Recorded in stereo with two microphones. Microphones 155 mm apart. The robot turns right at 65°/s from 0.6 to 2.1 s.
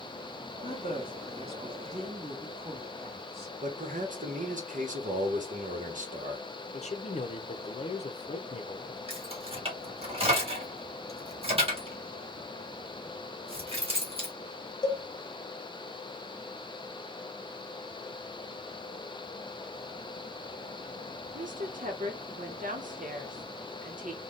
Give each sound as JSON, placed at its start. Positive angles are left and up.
{"t": 0.6, "sound": "a woman speaking", "azimuth_deg": 120, "distance_m": 2.5}
{"t": 3.6, "sound": "a man speaking", "side_deg": -55, "distance_m": 1.0}
{"t": 6.7, "sound": "a man speaking", "side_deg": 45, "distance_m": 0.6}
{"t": 9.1, "sound": "keys jangling", "side_deg": -40, "distance_m": 1.5}
{"t": 14.8, "sound": "a cowbell", "side_deg": 25, "distance_m": 0.7}
{"t": 21.4, "sound": "a woman speaking", "side_deg": -60, "distance_m": 0.9}